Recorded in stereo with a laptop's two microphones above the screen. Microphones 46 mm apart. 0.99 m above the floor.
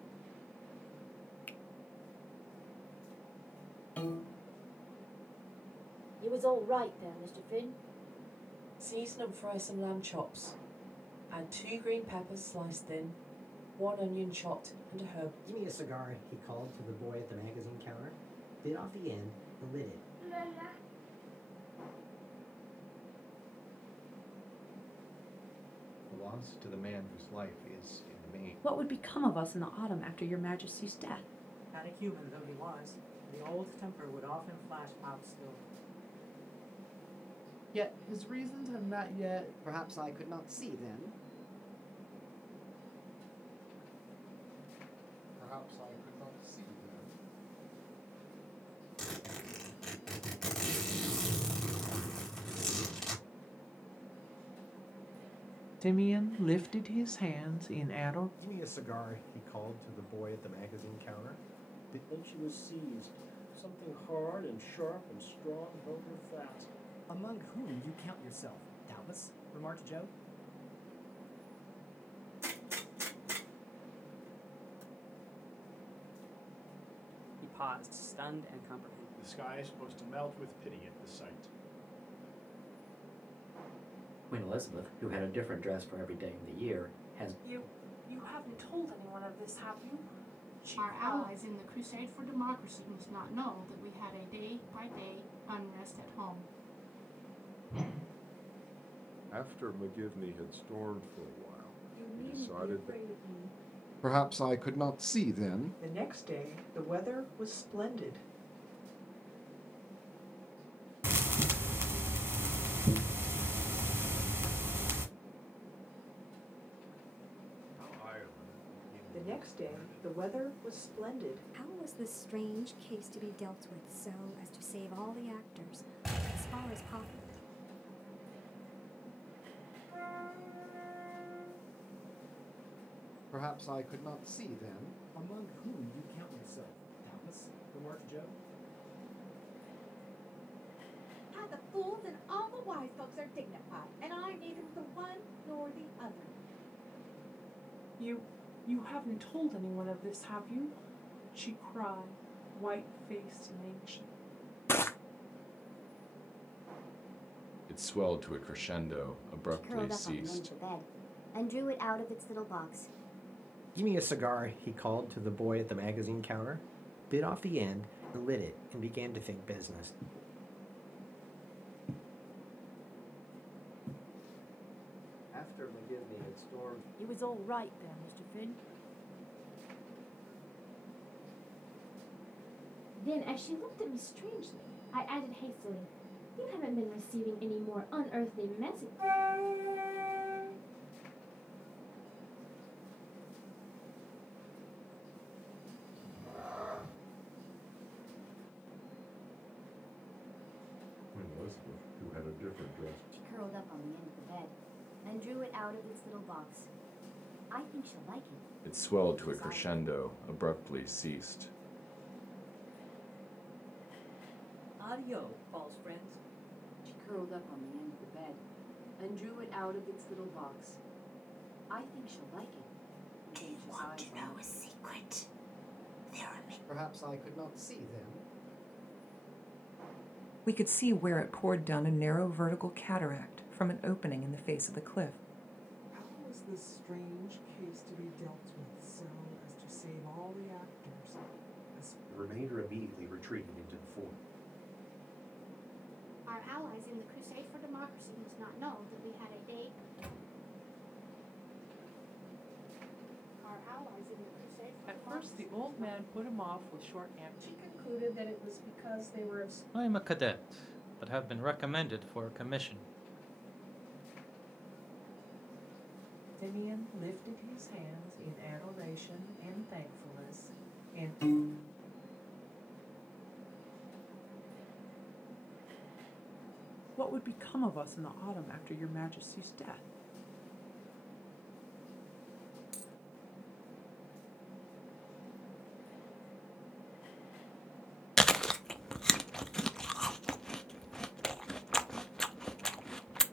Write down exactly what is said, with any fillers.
You was all right there, Mister Finn. Season and fry some lamb chops. Add two green peppers sliced thin, one onion chopped, and a herb. Give me a cigar, he called to the boy at the magazine counter, bit off the end, and lit it. Mama. The loss to the man whose life is in the main. What would become of us in the autumn after your Majesty's death? Catechumen though he was, the old temper would often flash out still. Yet his reasons had not yet... Perhaps I could not see then. Perhaps I could not see then. Timian lifted his hands in adoration. Give me a cigar, he called to the boy at the magazine counter. Then she was seized. Something hard and sharp and strong held her fast. Among whom you count yourself, doubtless, remarked Joe. He paused, stunned and comprehended. The sky is supposed to melt with pity at the sight. Queen Elizabeth, who had a different dress for every day of the year, has... You you haven't told anyone of this, have you? She Our allies in the crusade for democracy must not know that we had a day-by-day unrest at home. After McGivney had stormed for a while, he decided that perhaps I could not see then. The next day, the weather was splendid. The next day, the weather was splendid. How was this strange case to be dealt with so as to save all the actors, as far as possible? Perhaps I could not see then. Among whom you count yourself, doubtless, remarked Joe. How the fools and all the wise folks are dignified, and I'm neither the one nor the other. You, you haven't told anyone of this, have you? She cried, white-faced and ancient. It swelled to a crescendo, abruptly ceased. She curled up on the edge of bed and drew it out of its little box. Give me a cigar, he called to the boy at the magazine counter, bit off the end, and lit it, and began to think business. After McGivney had stormed... You was all right there, Mister Finn. Then, as she looked at me strangely, I added hastily, You haven't been receiving any more unearthly messages. Elizabeth, who had a different dress. She curled up on the end of the bed and drew it out of its little box. I think she'll like it. It swelled to a crescendo, abruptly ceased. Adio, false friends. She curled up on the end of the bed and drew it out of its little box. I think she'll like it. Do you want to know a secret? There are many. Perhaps I could not see them. We could see where it poured down a narrow vertical cataract from an opening in the face of the cliff. How was this strange case to be dealt with so as to save all the actors? As the remainder immediately retreated into the fort. Our allies in the crusade for democracy must not know that we had a day. Our allies in the crusade for At first, the old man put him off with short answers. She concluded that it was because they were... I am a cadet, but have been recommended for a commission. Timian lifted his hands in adoration and thankfulness, and... What would become of us in the autumn after your Majesty's death?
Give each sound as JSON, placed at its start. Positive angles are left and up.
{"t": 1.5, "sound": "a finger snap", "side_deg": 40, "distance_m": 0.6}
{"t": 4.0, "sound": "a piano", "side_deg": 30, "distance_m": 1.2}
{"t": 6.2, "sound": "a woman speaking", "side_deg": -75, "distance_m": 3.0}
{"t": 8.8, "sound": "a woman speaking", "side_deg": -75, "distance_m": 3.5}
{"t": 15.4, "sound": "a man speaking", "side_deg": -80, "distance_m": 2.5}
{"t": 20.2, "sound": "a child speaking", "side_deg": -25, "distance_m": 0.9}
{"t": 26.1, "sound": "a man speaking", "side_deg": 30, "distance_m": 1.1}
{"t": 28.6, "sound": "a woman speaking", "side_deg": 35, "distance_m": 0.9}
{"t": 31.7, "sound": "a man speaking", "side_deg": -65, "distance_m": 3.0}
{"t": 37.7, "sound": "a woman speaking", "side_deg": -15, "distance_m": 0.9}
{"t": 39.6, "sound": "a man speaking", "side_deg": -15, "distance_m": 0.9}
{"t": 45.4, "sound": "a man speaking", "side_deg": -35, "distance_m": 3.0}
{"t": 49.0, "sound": "a zipper", "side_deg": 10, "distance_m": 1.4}
{"t": 55.8, "sound": "a woman speaking", "side_deg": 20, "distance_m": 0.7}
{"t": 58.4, "sound": "a man speaking", "side_deg": 65, "distance_m": 0.9}
{"t": 62.1, "sound": "a man speaking", "side_deg": 60, "distance_m": 1.6}
{"t": 67.1, "sound": "a man speaking", "side_deg": 60, "distance_m": 0.7}
{"t": 72.4, "sound": "a gunshot", "side_deg": -60, "distance_m": 2.0}
{"t": 77.4, "sound": "a man speaking", "side_deg": -60, "distance_m": 0.5}
{"t": 79.2, "sound": "a man speaking", "side_deg": 0, "distance_m": 1.0}
{"t": 84.3, "sound": "a man speaking", "side_deg": -40, "distance_m": 1.5}
{"t": 87.4, "sound": "a woman speaking", "side_deg": -70, "distance_m": 3.5}
{"t": 90.8, "sound": "a woman speaking", "side_deg": -75, "distance_m": 3.5}
{"t": 97.7, "sound": "a whoosh", "side_deg": -10, "distance_m": 1.1}
{"t": 99.3, "sound": "a man speaking", "side_deg": -40, "distance_m": 0.5}
{"t": 101.9, "sound": "a woman speaking", "side_deg": -85, "distance_m": 2.0}
{"t": 104.0, "sound": "a man speaking", "side_deg": 15, "distance_m": 0.6}
{"t": 105.8, "sound": "a woman speaking", "side_deg": -30, "distance_m": 2.5}
{"t": 111.0, "sound": "a thud", "side_deg": -65, "distance_m": 1.6}
{"t": 117.8, "sound": "a man speaking", "side_deg": -25, "distance_m": 2.5}
{"t": 119.1, "sound": "a woman speaking", "side_deg": -30, "distance_m": 2.0}
{"t": 121.5, "sound": "a woman speaking", "side_deg": -5, "distance_m": 0.6}
{"t": 126.0, "sound": "an explosion", "side_deg": -5, "distance_m": 3.0}
{"t": 129.9, "sound": "a flute", "side_deg": -80, "distance_m": 3.5}
{"t": 133.3, "sound": "a man speaking", "side_deg": 25, "distance_m": 0.9}
{"t": 135.2, "sound": "a man speaking", "side_deg": 60, "distance_m": 0.9}
{"t": 141.3, "sound": "a woman speaking", "side_deg": -25, "distance_m": 2.0}
{"t": 148.0, "sound": "a woman speaking", "side_deg": -5, "distance_m": 1.6}
{"t": 154.7, "sound": "crushing", "side_deg": 60, "distance_m": 0.7}
{"t": 157.7, "sound": "a man speaking", "side_deg": 0, "distance_m": 0.7}
{"t": 159.5, "sound": "a woman speaking", "side_deg": 60, "distance_m": 0.9}
{"t": 163.8, "sound": "a man speaking", "side_deg": -45, "distance_m": 0.7}
{"t": 170.0, "sound": "footsteps", "side_deg": 20, "distance_m": 1.3}
{"t": 175.3, "sound": "a man speaking", "side_deg": 70, "distance_m": 1.7}
{"t": 177.0, "sound": "a woman speaking", "side_deg": 50, "distance_m": 0.5}
{"t": 183.0, "sound": "a woman speaking", "side_deg": 5, "distance_m": 0.9}
{"t": 189.0, "sound": "a flute", "side_deg": -70, "distance_m": 1.9}
{"t": 195.9, "sound": "a cat meowing", "side_deg": -25, "distance_m": 0.8}
{"t": 201.1, "sound": "a man speaking", "side_deg": -65, "distance_m": 2.0}
{"t": 203.1, "sound": "a woman speaking", "side_deg": -45, "distance_m": 1.4}
{"t": 208.7, "sound": "a man speaking", "side_deg": 60, "distance_m": 0.7}
{"t": 214.8, "sound": "a man speaking", "side_deg": -70, "distance_m": 1.3}
{"t": 216.8, "sound": "a woman speaking", "side_deg": -10, "distance_m": 2.5}
{"t": 223.3, "sound": "whispering", "side_deg": -5, "distance_m": 0.6}
{"t": 226.7, "sound": "a man speaking", "side_deg": -5, "distance_m": 1.8}
{"t": 230.5, "sound": "a woman speaking", "side_deg": 45, "distance_m": 0.6}
{"t": 235.9, "sound": "a woman speaking", "side_deg": -85, "distance_m": 2.5}
{"t": 242.1, "sound": "a man speaking", "side_deg": -55, "distance_m": 1.6}
{"t": 246.3, "sound": "a woman speaking", "side_deg": -60, "distance_m": 2.0}
{"t": 249.8, "sound": "a microwave", "side_deg": -25, "distance_m": 1.3}
{"t": 253.4, "sound": "a woman speaking", "side_deg": -60, "distance_m": 3.0}
{"t": 254.9, "sound": "a woman speaking", "side_deg": -25, "distance_m": 1.0}
{"t": 257.4, "sound": "a woman speaking", "side_deg": -65, "distance_m": 3.0}
{"t": 259.7, "sound": "a man speaking", "side_deg": -5, "distance_m": 0.7}
{"t": 266.4, "sound": "a woman speaking", "side_deg": -70, "distance_m": 3.0}
{"t": 271.2, "sound": "a piano", "side_deg": 70, "distance_m": 1.2}
{"t": 277.0, "sound": "a woman speaking", "side_deg": 50, "distance_m": 0.7}
{"t": 282.7, "sound": "a dropped coin", "side_deg": -5, "distance_m": 1.2}
{"t": 288.2, "sound": "chewing", "side_deg": 10, "distance_m": 0.6}